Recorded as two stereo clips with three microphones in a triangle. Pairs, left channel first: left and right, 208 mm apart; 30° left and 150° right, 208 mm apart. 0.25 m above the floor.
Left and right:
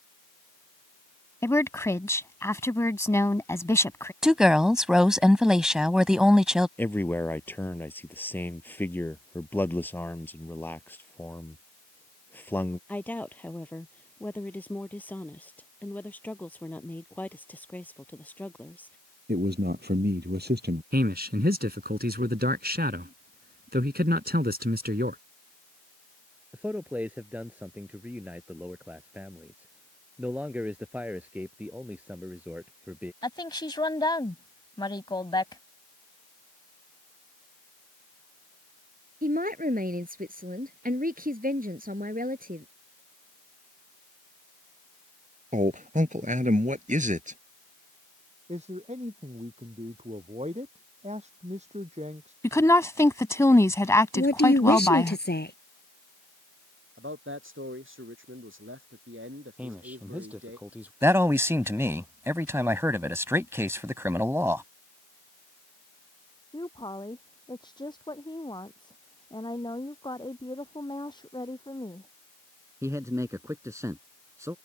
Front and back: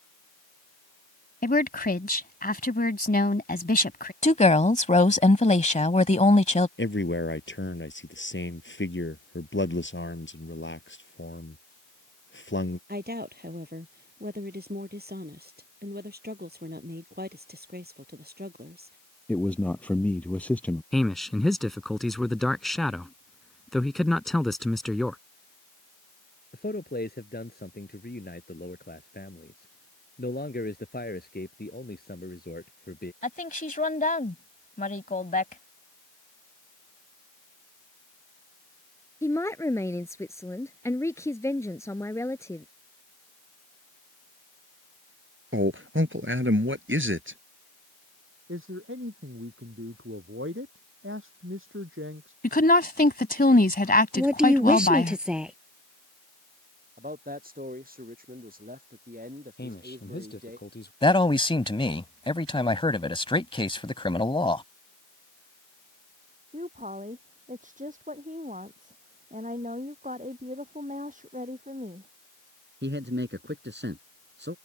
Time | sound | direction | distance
1.4 | a woman speaking | 20° left | ?
4.2 | a woman speaking | 5° right | ?
6.8 | a man speaking | 10° left | ?
12.9 | a woman speaking | 170° left | ?
19.3 | a man speaking | 55° right | ?
20.9 | a man speaking | 60° right | ?
26.5 | a man speaking | 10° right | ?
33.2 | a woman speaking | 35° left | ?
39.2 | a woman speaking | 45° right | ?
45.5 | a man speaking | 140° right | ?
48.5 | a man speaking | 150° right | ?
52.4 | a woman speaking | 20° left | ?
54.1 | a woman speaking | 125° left | ?
57.0 | a man speaking | 105° right | ?
59.6 | a man speaking | 5° right | ?
61.0 | a man speaking | 20° right | ?
66.5 | a woman speaking | 160° left | ?
72.8 | a man speaking | 165° right | ?